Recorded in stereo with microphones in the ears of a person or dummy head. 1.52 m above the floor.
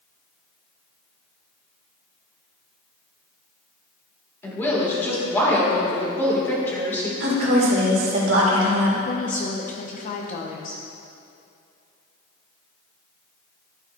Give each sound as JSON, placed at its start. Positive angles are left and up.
{"t": 4.4, "sound": "a woman speaking", "side_deg": 10, "distance_m": 2.0}
{"t": 7.2, "sound": "a woman speaking", "side_deg": -90, "distance_m": 2.0}
{"t": 9.1, "sound": "a woman speaking", "side_deg": 45, "distance_m": 0.8}